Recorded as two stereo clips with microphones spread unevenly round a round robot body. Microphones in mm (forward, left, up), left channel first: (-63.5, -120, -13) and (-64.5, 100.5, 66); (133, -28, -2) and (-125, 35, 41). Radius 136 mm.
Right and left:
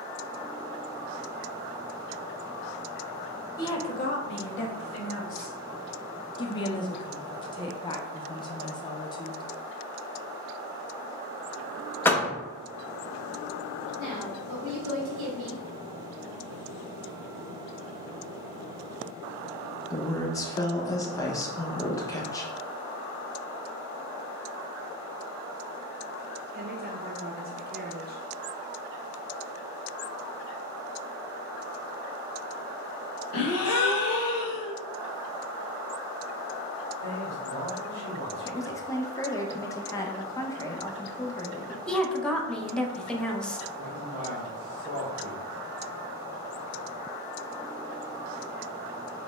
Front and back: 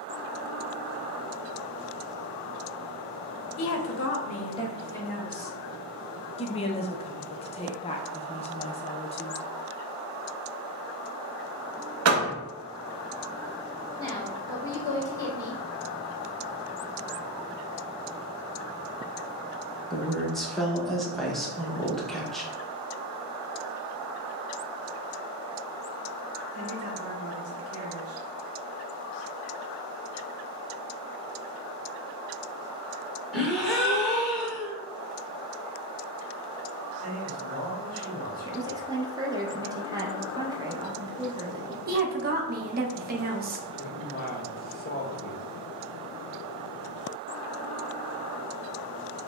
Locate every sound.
3.6 s a woman speaking: 25° right, 0.7 m; by 5.6 s 100° right, 1.5 m
6.4 s a woman speaking: 60° right, 0.5 m
12.1 s a door slam: 160° right, 0.8 m
14.0 s a woman speaking: 65° left, 1.5 m
19.9 s a woman speaking: 85° right, 0.8 m
26.5 s a woman speaking: 145° left, 0.7 m
33.3 s a gasp: 105° right, 1.0 m
37.0 s a man speaking: 40° left, 1.9 m
38.5 s a woman speaking: 115° right, 0.6 m
41.9 s a woman speaking: 145° right, 0.7 m
43.8 s a man speaking: 25° left, 0.9 m